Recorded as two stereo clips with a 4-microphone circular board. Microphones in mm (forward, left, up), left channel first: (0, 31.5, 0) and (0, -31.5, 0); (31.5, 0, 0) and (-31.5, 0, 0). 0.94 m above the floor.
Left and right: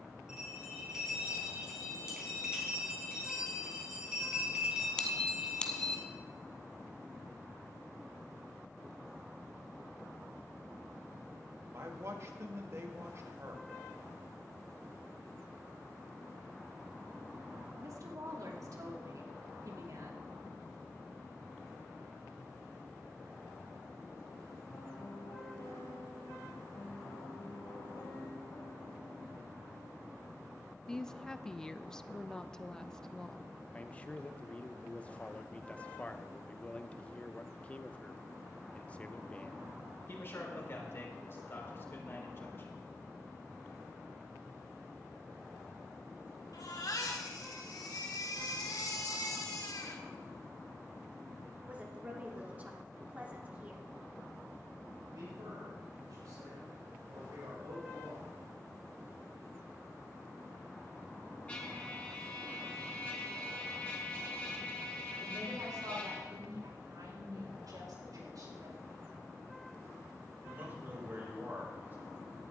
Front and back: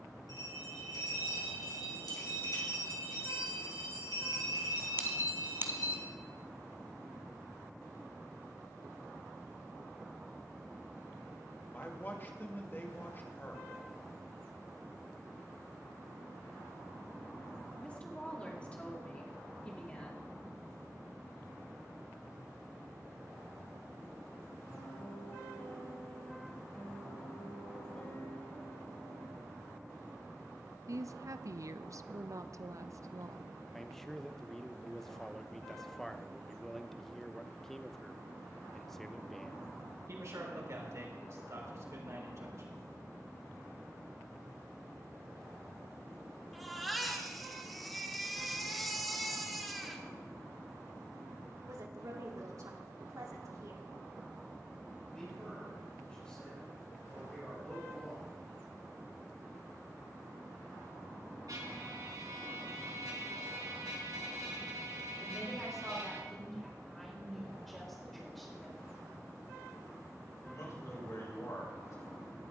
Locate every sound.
0.3 s a bell: 10° right, 4 m
5.0 s a squeak: 155° left, 1.1 m
11.7 s a man speaking: 55° right, 1.8 m
17.8 s a woman speaking: 70° right, 2.5 m
24.7 s a piano: 65° left, 4 m
30.9 s a woman speaking: 170° left, 0.6 m
33.7 s a man speaking: 75° left, 0.6 m
40.1 s a man speaking: 140° left, 3.5 m
46.5 s a baby crying: 85° left, 1.8 m
51.6 s a woman speaking: 155° right, 2.5 m
55.1 s a man speaking: 75° right, 5 m
61.5 s a trumpet: 165° left, 3.5 m
65.2 s a woman speaking: 90° right, 4.5 m
70.5 s a man speaking: 30° right, 5.5 m